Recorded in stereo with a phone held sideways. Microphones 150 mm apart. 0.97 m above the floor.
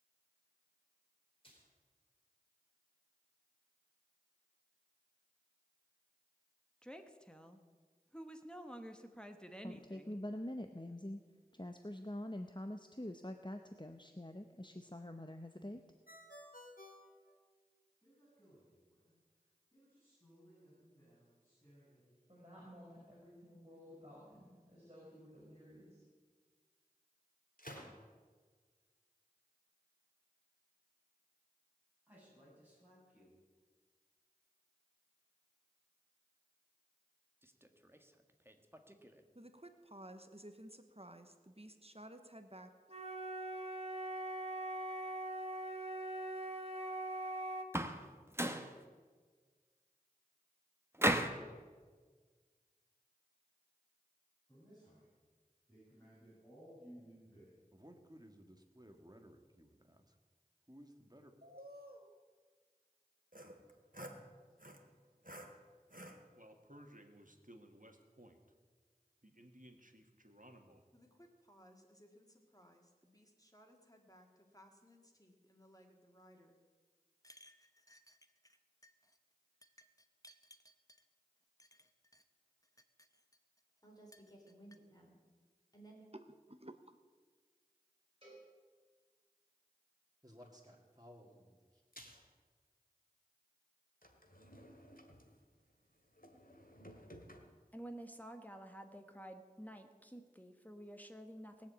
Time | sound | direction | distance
1.4 | a splash | 35° left (ahead or behind) | 4 m
6.8 | a woman speaking | 5° left (ahead or behind) | 1.0 m
9.6 | a woman speaking | 30° left (ahead or behind) | 0.7 m
16.1 | a ringtone | 75° left (ahead or behind) | 2 m
18.0 | a man speaking | 15° left (ahead or behind) | 8.5 m
22.3 | a woman speaking | 35° right (ahead or behind) | 5.5 m
27.6 | a gunshot | 75° left (ahead or behind) | 4 m
32.1 | a man speaking | 10° right (ahead or behind) | 7.5 m
37.4 | a man speaking | 15° right (ahead or behind) | 1.5 m
39.4 | a woman speaking | 40° right (ahead or behind) | 1.0 m
42.9 | a flute | 40° right (ahead or behind) | 1.5 m
47.7 | a door slam | 15° right (ahead or behind) | 1.0 m
54.5 | a man speaking | centre (ahead or behind) | 8 m
57.7 | a man speaking | 25° right (ahead or behind) | 1.5 m
61.4 | a bird | 85° right | 2.5 m
63.3 | sawing | 65° right (ahead or behind) | 1.7 m
66.3 | a man speaking | 60° right (ahead or behind) | 1.7 m
70.9 | a woman speaking | 25° left (ahead or behind) | 1.8 m
77.2 | a clink | 25° left (ahead or behind) | 0.8 m
83.8 | a woman speaking | 25° left (ahead or behind) | 4 m
86.1 | a rattle | 40° right (ahead or behind) | 0.7 m
88.2 | a cowbell | 35° right (ahead or behind) | 4.5 m
90.2 | a man speaking | 25° right (ahead or behind) | 2 m
91.9 | a splash | 70° left (ahead or behind) | 2.5 m
94.0 | a drawer | 70° left (ahead or behind) | 1.8 m
97.7 | a woman speaking | 10° left (ahead or behind) | 1.3 m